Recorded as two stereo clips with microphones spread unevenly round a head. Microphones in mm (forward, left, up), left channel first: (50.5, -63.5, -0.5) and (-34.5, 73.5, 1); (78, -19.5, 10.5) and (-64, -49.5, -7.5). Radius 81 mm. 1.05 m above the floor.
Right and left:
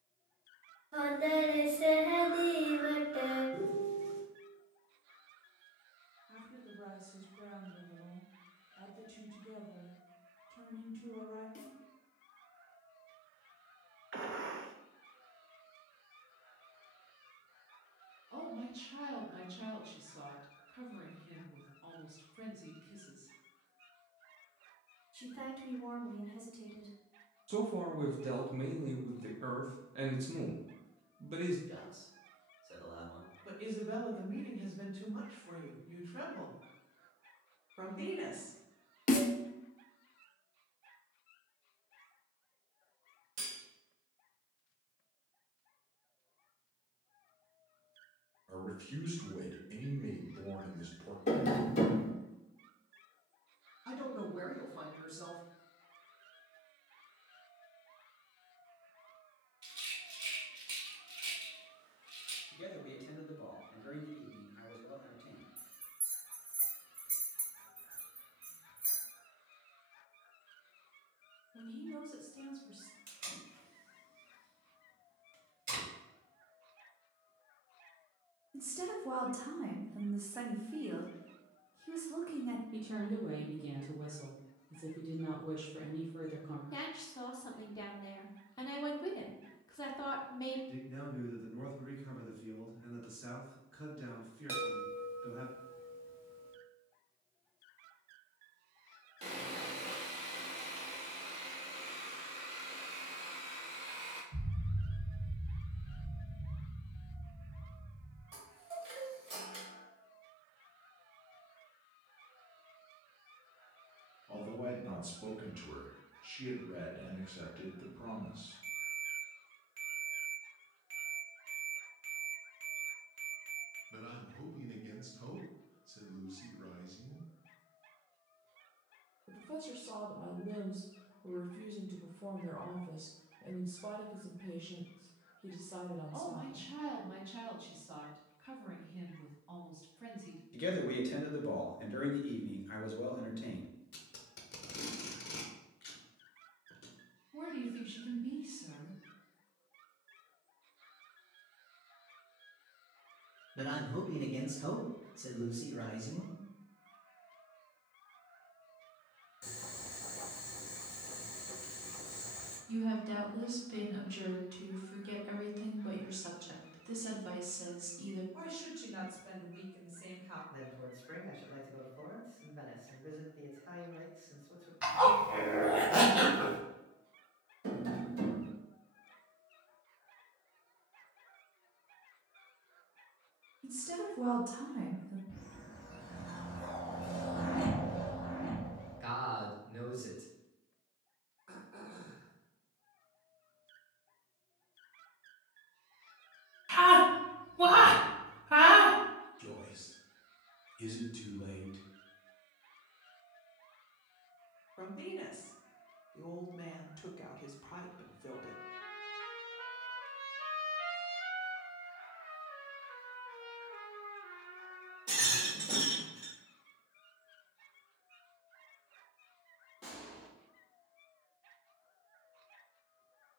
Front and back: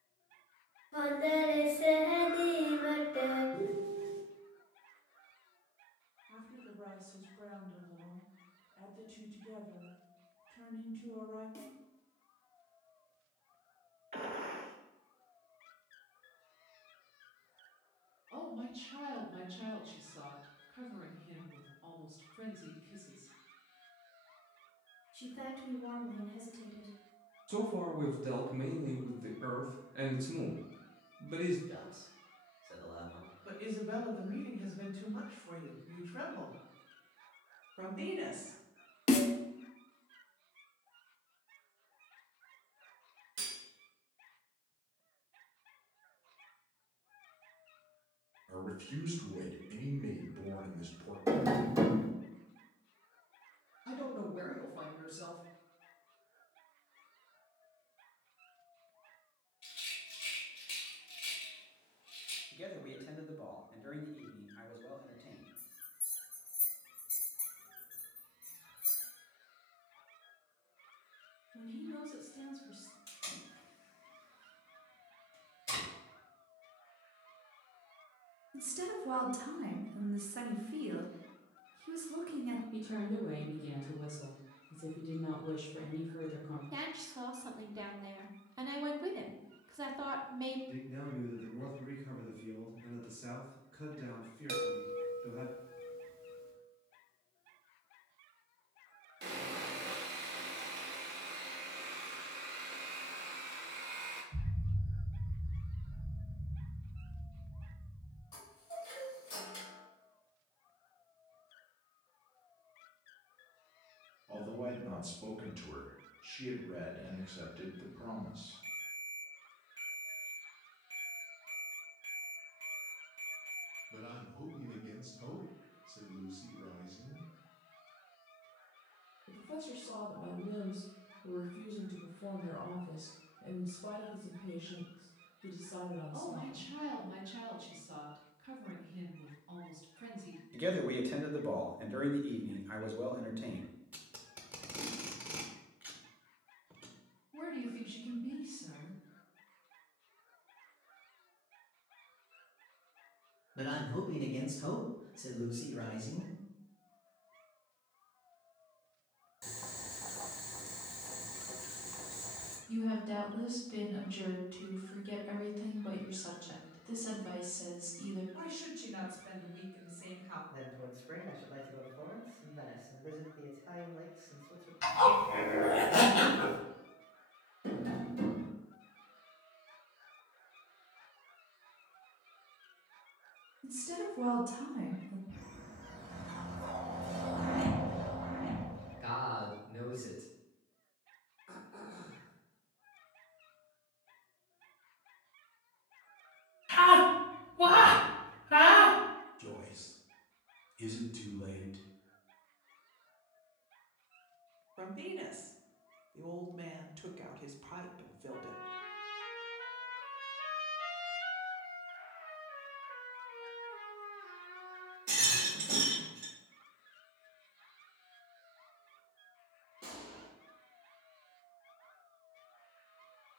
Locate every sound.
0.9 s singing: 60° left, 1.4 m
3.5 s a piano: 70° left, 0.9 m
6.3 s a woman speaking: 150° left, 1.2 m
11.6 s a snare drum: 60° right, 0.7 m
14.1 s a gunshot: 140° left, 0.6 m
18.3 s a woman speaking: 145° left, 1.3 m
25.1 s a woman speaking: 65° left, 1.7 m
27.5 s a man speaking: 170° left, 0.5 m
31.7 s a man speaking: 165° left, 1.5 m
33.5 s a woman speaking: 175° left, 1.4 m
37.8 s a woman speaking: 175° right, 1.2 m
39.1 s a snare drum: 20° right, 0.6 m
43.4 s cutlery clinking: 170° left, 1.0 m
48.5 s a man speaking: 170° right, 1.2 m
51.3 s tapping: 105° right, 0.6 m
53.9 s a woman speaking: 55° left, 1.4 m
59.6 s a rattle: 60° left, 0.8 m
62.5 s a man speaking: 65° right, 0.6 m
65.6 s a bell: 95° left, 1.7 m
71.5 s a woman speaking: 65° left, 1.3 m
73.1 s tape being pulled: 90° left, 1.7 m
78.5 s a woman speaking: 165° right, 0.7 m
82.7 s a woman speaking: 70° left, 0.6 m
86.7 s a woman speaking: 120° right, 0.6 m
90.7 s a man speaking: 135° left, 1.8 m
94.5 s a chime: 160° right, 0.6 m
99.2 s sawing: 175° left, 0.7 m
104.3 s an explosion: 110° left, 1.3 m
108.3 s a chime: 70° left, 1.4 m
114.3 s a man speaking: 150° left, 1.3 m
118.6 s a ringtone: 125° left, 1.1 m
123.9 s a man speaking: 130° left, 0.8 m
129.3 s a woman speaking: 45° left, 0.5 m
136.1 s a woman speaking: 160° right, 1.3 m
140.5 s a man speaking: 95° right, 0.7 m
143.9 s tape being pulled: 90° right, 0.6 m
147.3 s a woman speaking: 130° left, 0.7 m
153.6 s a man speaking: 80° left, 1.0 m
159.4 s boiling: 80° right, 1.1 m
162.7 s a woman speaking: 95° left, 1.2 m
168.3 s a woman speaking: straight behind, 1.6 m
170.5 s a man speaking: 125° left, 1.7 m
174.8 s a zipper: 40° left, 0.8 m
177.6 s tapping: 155° left, 0.9 m
183.6 s a woman speaking: 160° left, 0.6 m
185.3 s a whoosh: 125° right, 0.8 m
189.0 s a man speaking: 150° left, 1.4 m
191.5 s throat clearing: 60° left, 1.5 m
196.7 s a scream: 55° left, 1.4 m
199.4 s a man speaking: 50° right, 0.8 m
204.8 s a woman speaking: 125° right, 0.7 m
208.3 s a trumpet: 135° left, 1.8 m
215.1 s a rattle: 170° right, 1.2 m
219.8 s a gunshot: 150° right, 1.1 m